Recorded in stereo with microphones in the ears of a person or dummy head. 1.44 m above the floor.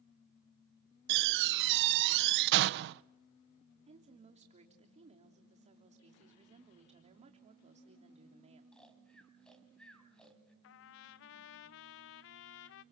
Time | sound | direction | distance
1.1 | a door slam | 60° right (ahead or behind) | 0.6 m
3.9 | a woman speaking | 35° right (ahead or behind) | 3 m
8.7 | snoring | 5° left (ahead or behind) | 3 m
10.6 | a trumpet | 65° left (ahead or behind) | 0.5 m